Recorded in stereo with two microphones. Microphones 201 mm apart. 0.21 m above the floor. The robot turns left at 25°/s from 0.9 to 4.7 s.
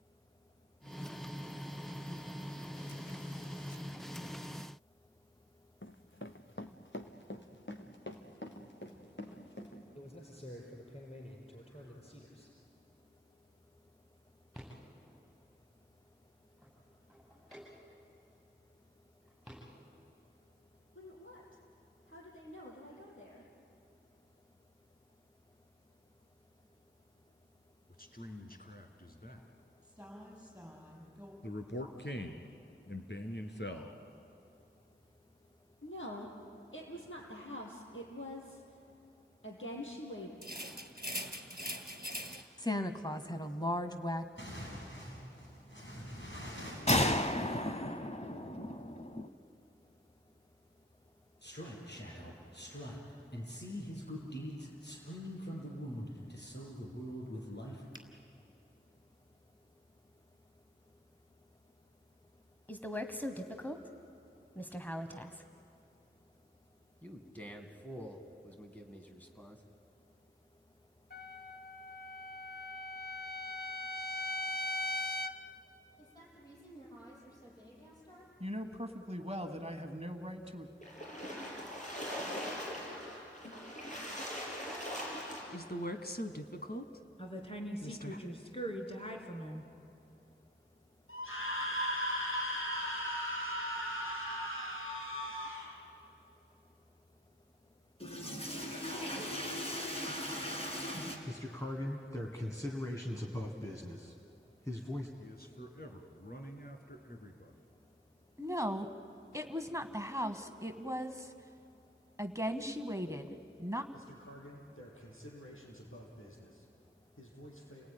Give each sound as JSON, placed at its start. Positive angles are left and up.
{"t": 5.8, "sound": "running footsteps", "side_deg": 70, "distance_m": 1.0}
{"t": 9.9, "sound": "a man speaking", "side_deg": 35, "distance_m": 5.0}
{"t": 14.6, "sound": "a rattle", "side_deg": 0, "distance_m": 9.5}
{"t": 20.9, "sound": "a woman speaking", "side_deg": 75, "distance_m": 7.0}
{"t": 27.9, "sound": "a man speaking", "side_deg": 45, "distance_m": 3.0}
{"t": 29.8, "sound": "a woman speaking", "side_deg": -5, "distance_m": 6.5}
{"t": 31.4, "sound": "a man speaking", "side_deg": 60, "distance_m": 2.5}
{"t": 35.8, "sound": "a woman speaking", "side_deg": 70, "distance_m": 5.0}
{"t": 40.4, "sound": "a rattle", "side_deg": -45, "distance_m": 1.8}
{"t": 42.6, "sound": "a woman speaking", "side_deg": 20, "distance_m": 1.1}
{"t": 44.4, "sound": "tearing paper", "side_deg": 65, "distance_m": 9.5}
{"t": 46.9, "sound": "a gunshot", "side_deg": 35, "distance_m": 1.0}
{"t": 51.4, "sound": "a man speaking", "side_deg": 55, "distance_m": 6.5}
{"t": 57.9, "sound": "a finger snap", "side_deg": -20, "distance_m": 2.5}
{"t": 62.7, "sound": "a woman speaking", "side_deg": 10, "distance_m": 1.3}
{"t": 67.0, "sound": "a man speaking", "side_deg": 5, "distance_m": 2.0}
{"t": 71.1, "sound": "a trumpet", "side_deg": 50, "distance_m": 1.0}
{"t": 76.0, "sound": "a woman speaking", "side_deg": 20, "distance_m": 7.5}
{"t": 78.4, "sound": "a man speaking", "side_deg": -30, "distance_m": 1.5}
{"t": 80.8, "sound": "a splash", "side_deg": 35, "distance_m": 5.5}
{"t": 85.5, "sound": "a woman speaking", "side_deg": 50, "distance_m": 1.4}
{"t": 87.2, "sound": "a woman speaking", "side_deg": 25, "distance_m": 3.0}
{"t": 91.1, "sound": "a scream", "side_deg": 75, "distance_m": 6.0}
{"t": 98.0, "sound": "a toilet flushing", "side_deg": 30, "distance_m": 3.0}
{"t": 101.3, "sound": "a man speaking", "side_deg": 15, "distance_m": 2.0}
{"t": 105.2, "sound": "a man speaking", "side_deg": 50, "distance_m": 3.0}
{"t": 108.4, "sound": "a woman speaking", "side_deg": -15, "distance_m": 1.3}
{"t": 113.9, "sound": "a man speaking", "side_deg": 80, "distance_m": 6.0}